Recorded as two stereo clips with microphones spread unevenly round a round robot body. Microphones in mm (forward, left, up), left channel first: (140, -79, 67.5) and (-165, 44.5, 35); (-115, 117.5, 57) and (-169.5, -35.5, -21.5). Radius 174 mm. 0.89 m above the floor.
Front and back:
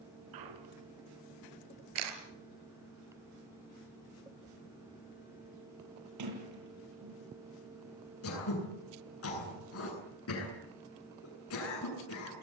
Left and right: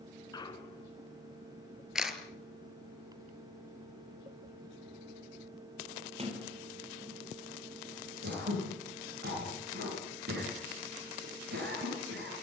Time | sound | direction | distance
0.3 | a clunk | 125° left | 3 m
1.9 | a camera shutter | 160° left | 5 m
6.2 | a sliding door | 165° right | 9.5 m
8.2 | throat clearing | 70° right | 9.5 m